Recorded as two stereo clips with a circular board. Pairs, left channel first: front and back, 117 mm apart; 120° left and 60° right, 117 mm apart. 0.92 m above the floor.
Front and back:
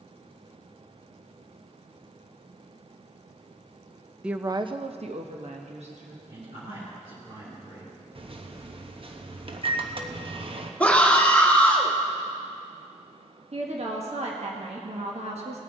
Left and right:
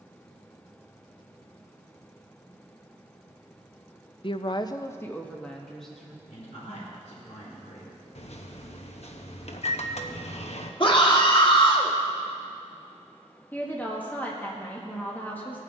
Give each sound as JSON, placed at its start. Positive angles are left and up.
{"t": 4.2, "sound": "a woman speaking", "azimuth_deg": 100, "distance_m": 0.6}
{"t": 6.3, "sound": "a man speaking", "azimuth_deg": 140, "distance_m": 3.0}
{"t": 8.2, "sound": "a microwave", "azimuth_deg": 140, "distance_m": 0.9}
{"t": 10.8, "sound": "a scream", "azimuth_deg": 80, "distance_m": 1.7}
{"t": 13.5, "sound": "a woman speaking", "azimuth_deg": -165, "distance_m": 1.6}